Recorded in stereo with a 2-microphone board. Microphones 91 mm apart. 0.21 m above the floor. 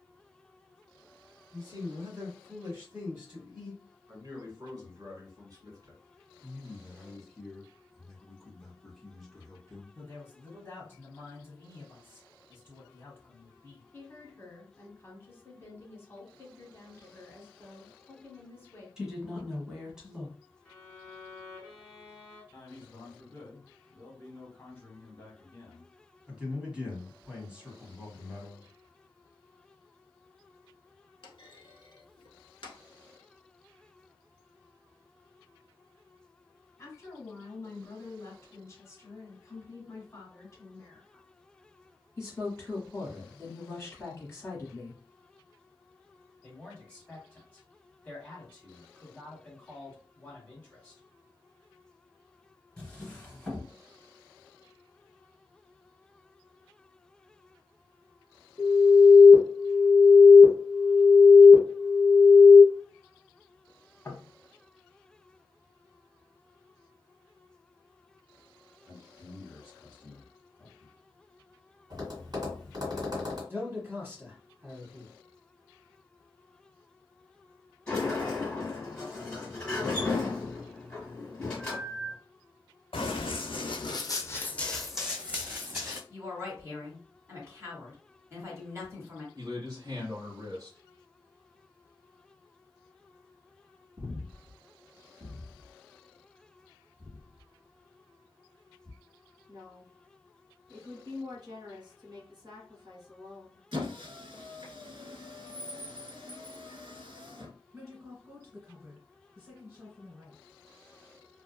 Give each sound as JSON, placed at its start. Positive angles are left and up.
{"t": 1.5, "sound": "a man speaking", "side_deg": -40, "distance_m": 1.9}
{"t": 4.1, "sound": "a man speaking", "side_deg": -45, "distance_m": 1.5}
{"t": 6.4, "sound": "a man speaking", "side_deg": 0, "distance_m": 1.1}
{"t": 9.9, "sound": "a man speaking", "side_deg": 25, "distance_m": 1.0}
{"t": 13.9, "sound": "a woman speaking", "side_deg": 25, "distance_m": 1.1}
{"t": 19.0, "sound": "a woman speaking", "side_deg": -5, "distance_m": 1.4}
{"t": 20.6, "sound": "a violin", "side_deg": 0, "distance_m": 1.8}
{"t": 22.5, "sound": "a man speaking", "side_deg": 25, "distance_m": 1.6}
{"t": 26.3, "sound": "a man speaking", "side_deg": -10, "distance_m": 1.4}
{"t": 31.2, "sound": "a clunk", "side_deg": 65, "distance_m": 0.6}
{"t": 36.8, "sound": "a woman speaking", "side_deg": 35, "distance_m": 1.8}
{"t": 42.2, "sound": "a woman speaking", "side_deg": 20, "distance_m": 1.5}
{"t": 46.4, "sound": "a man speaking", "side_deg": 15, "distance_m": 1.6}
{"t": 52.8, "sound": "a drawer", "side_deg": 10, "distance_m": 1.5}
{"t": 58.6, "sound": "an alarm", "side_deg": -40, "distance_m": 1.2}
{"t": 64.0, "sound": "knocking", "side_deg": 25, "distance_m": 0.8}
{"t": 68.8, "sound": "a man speaking", "side_deg": -5, "distance_m": 1.3}
{"t": 71.9, "sound": "tapping", "side_deg": -45, "distance_m": 1.9}
{"t": 73.5, "sound": "a man speaking", "side_deg": -25, "distance_m": 1.2}
{"t": 77.9, "sound": "a sliding door", "side_deg": 10, "distance_m": 1.5}
{"t": 82.9, "sound": "running footsteps", "side_deg": 85, "distance_m": 1.0}
{"t": 86.1, "sound": "a woman speaking", "side_deg": -30, "distance_m": 1.8}
{"t": 89.3, "sound": "a man speaking", "side_deg": -45, "distance_m": 1.2}
{"t": 94.0, "sound": "breathing", "side_deg": -55, "distance_m": 1.0}
{"t": 99.5, "sound": "a woman speaking", "side_deg": -55, "distance_m": 1.6}
{"t": 103.7, "sound": "a squeak", "side_deg": -70, "distance_m": 0.8}
{"t": 107.7, "sound": "a woman speaking", "side_deg": -30, "distance_m": 1.5}